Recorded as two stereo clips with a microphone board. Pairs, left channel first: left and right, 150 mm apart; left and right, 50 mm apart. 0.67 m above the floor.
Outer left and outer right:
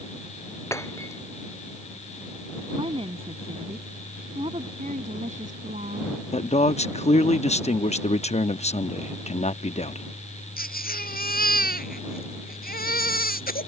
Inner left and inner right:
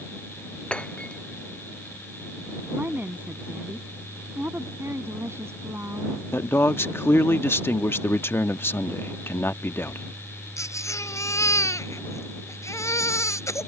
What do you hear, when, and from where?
0.7 s breaking glass: 20° left (ahead or behind)
2.8 s a woman speaking: 40° right (ahead or behind)
4.8 s a woman speaking: 55° right (ahead or behind)
6.3 s a man speaking: 45° left (ahead or behind)
10.6 s a baby crying: 75° left (ahead or behind)